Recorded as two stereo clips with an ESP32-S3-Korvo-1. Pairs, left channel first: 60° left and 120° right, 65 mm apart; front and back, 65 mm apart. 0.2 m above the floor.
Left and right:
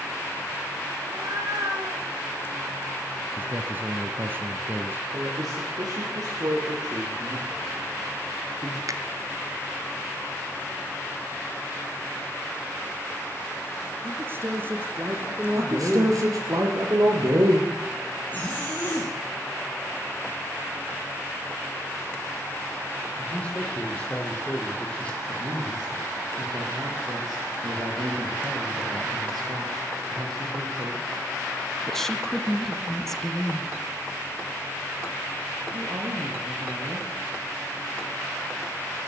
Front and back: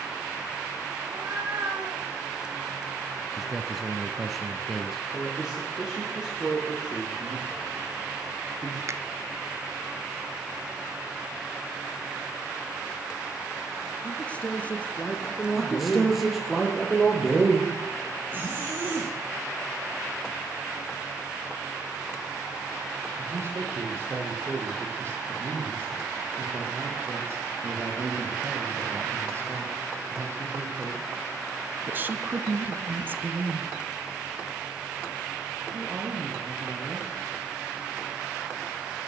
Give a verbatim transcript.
That is only a question of days. Uh, is sufficient historical truth. You could stare at such fly flapping all day. I could stare at such fly flapping all day. Especially the starting figure, which is the news. If that happens, without anything changed, that happens, so that's what they take. But she couldn't have once believed. Who are you, Mother?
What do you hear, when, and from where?
1.0 s a cat meowing: 135° right, 6.5 m
3.4 s a man speaking: 90° right, 1.5 m
5.1 s a man speaking: 100° right, 8.5 m
8.9 s a finger snap: 140° right, 1.8 m
14.0 s a man speaking: 65° right, 3.5 m
15.6 s a man speaking: 90° right, 7.5 m
18.3 s a zipper: 120° left, 6 m
23.2 s a man speaking: 130° left, 7.5 m
25.3 s a man speaking: 125° right, 8.5 m
31.9 s a woman speaking: 140° left, 1.8 m
35.7 s a woman speaking: 125° right, 4.5 m